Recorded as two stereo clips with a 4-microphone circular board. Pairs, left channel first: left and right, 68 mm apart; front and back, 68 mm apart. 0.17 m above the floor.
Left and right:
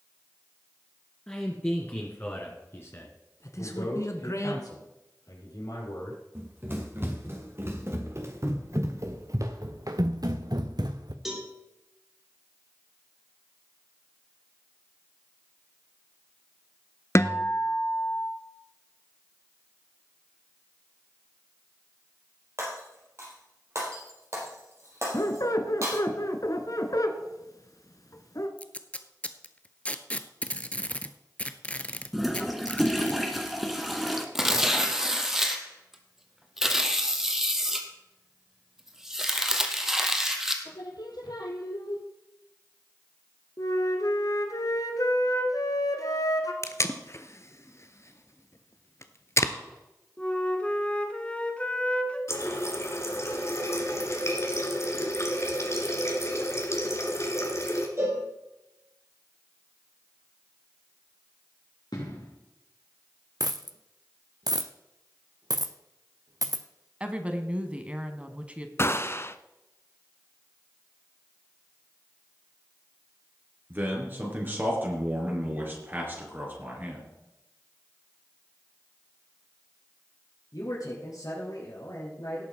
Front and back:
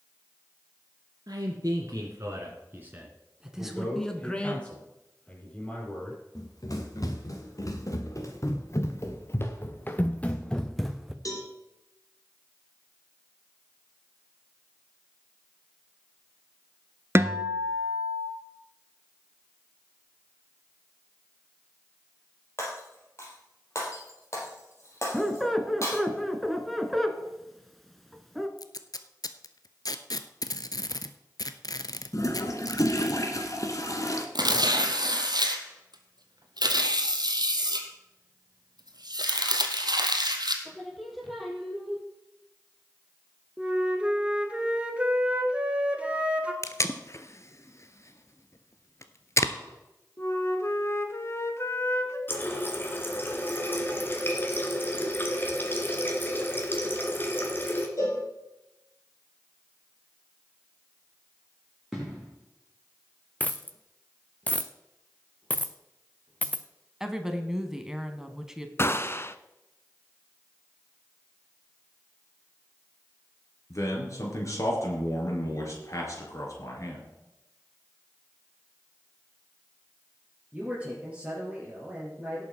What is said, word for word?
I am thinking, Flora, he said, that this We'll would be a great. Council. I give you my word. Everybody knew the errand on which he had... Then something soft and warm and moist passed across my hand. You were taken suddenly ill, and neither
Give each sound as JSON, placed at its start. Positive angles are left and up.
{"t": 1.3, "sound": "a man speaking", "azimuth_deg": 160, "distance_m": 2.5}
{"t": 3.5, "sound": "a man speaking", "azimuth_deg": 75, "distance_m": 5.0}
{"t": 6.3, "sound": "running footsteps", "azimuth_deg": -30, "distance_m": 3.0}
{"t": 11.2, "sound": "a cowbell", "azimuth_deg": -5, "distance_m": 2.0}
{"t": 17.1, "sound": "a guitar", "azimuth_deg": 130, "distance_m": 1.1}
{"t": 22.6, "sound": "breaking glass", "azimuth_deg": -45, "distance_m": 3.5}
{"t": 25.1, "sound": "a squeak", "azimuth_deg": 85, "distance_m": 1.1}
{"t": 28.6, "sound": "tape being pulled", "azimuth_deg": 20, "distance_m": 0.7}
{"t": 32.1, "sound": "a toilet flushing", "azimuth_deg": 0, "distance_m": 1.5}
{"t": 34.4, "sound": "tearing paper", "azimuth_deg": -175, "distance_m": 1.2}
{"t": 40.6, "sound": "singing", "azimuth_deg": 90, "distance_m": 1.8}
{"t": 43.6, "sound": "a flute", "azimuth_deg": 105, "distance_m": 1.3}
{"t": 46.6, "sound": "tape being pulled", "azimuth_deg": 45, "distance_m": 0.8}
{"t": 50.2, "sound": "a flute", "azimuth_deg": 25, "distance_m": 1.1}
{"t": 52.3, "sound": "a running tap", "azimuth_deg": 50, "distance_m": 1.8}
{"t": 58.0, "sound": "a cowbell", "azimuth_deg": -45, "distance_m": 4.0}
{"t": 61.9, "sound": "an explosion", "azimuth_deg": 90, "distance_m": 4.0}
{"t": 63.4, "sound": "a dropped coin", "azimuth_deg": -70, "distance_m": 0.7}
{"t": 67.0, "sound": "a woman speaking", "azimuth_deg": -115, "distance_m": 1.1}
{"t": 68.8, "sound": "a gunshot", "azimuth_deg": 45, "distance_m": 0.6}
{"t": 73.7, "sound": "a man speaking", "azimuth_deg": -35, "distance_m": 3.5}
{"t": 80.5, "sound": "a man speaking", "azimuth_deg": 110, "distance_m": 3.5}